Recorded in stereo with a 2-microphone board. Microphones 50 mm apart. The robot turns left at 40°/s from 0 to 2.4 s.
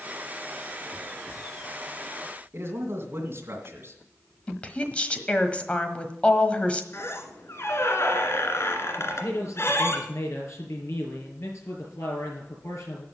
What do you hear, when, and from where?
2.5 s a man speaking: 55° right (ahead or behind), 2.5 m
4.5 s a woman speaking: 25° left (ahead or behind), 1.2 m
6.9 s a squeak: 60° left (ahead or behind), 1.7 m
9.0 s a man speaking: 70° left (ahead or behind), 4.5 m